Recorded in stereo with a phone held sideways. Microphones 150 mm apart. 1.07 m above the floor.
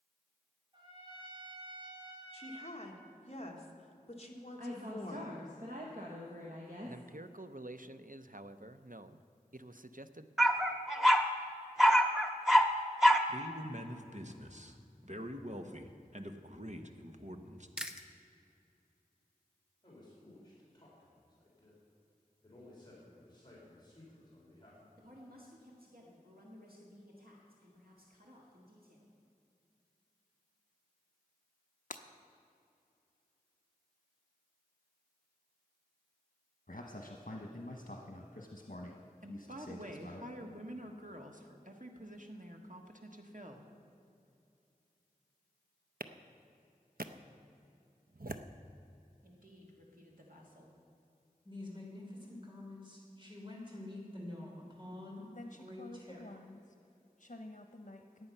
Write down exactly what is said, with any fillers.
She had, yes, but she I wanted saw more. stars, but I've got over it, I An guess. empirical relation is, however, known. It was suggested They were men of business, very wealthy, and of great importance. I was foolish to talk as I did. It only set me on the side of the supers on behalf of The party must be kept together or run the risk of being attacked and perhaps cut off in detail. Perhaps I shall find it in my stocking on Christmas morning. I used to By the say way, this when I- hire women or girls for every position they are competent to fill. Indeed, repeated the vassal. These magnificent garments, she went to meet the gnome upon Then she great closed her terror. blinds, shutting out the night completely.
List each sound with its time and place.
0.7 s a trumpet: 35° right (ahead or behind), 2.5 m
2.3 s a woman speaking: 45° left (ahead or behind), 1.6 m
4.6 s a woman speaking: 60° right (ahead or behind), 1.4 m
6.8 s a man speaking: 65° right (ahead or behind), 0.5 m
10.4 s a dog barking: 5° right (ahead or behind), 0.8 m
13.3 s a man speaking: 55° right (ahead or behind), 0.9 m
17.8 s chewing: 5° right (ahead or behind), 0.7 m
19.8 s a man speaking: 30° left (ahead or behind), 3.5 m
25.0 s a woman speaking: 85° right, 1.8 m
31.9 s breaking glass: 65° left (ahead or behind), 0.7 m
36.7 s a man speaking: 70° left (ahead or behind), 1.1 m
39.2 s a woman speaking: 60° right (ahead or behind), 1.3 m
46.0 s a clap: 80° right, 0.6 m
49.2 s a woman speaking: 70° right (ahead or behind), 2.5 m
51.5 s a woman speaking: 35° right (ahead or behind), 3 m
55.3 s a woman speaking: 65° left (ahead or behind), 0.9 m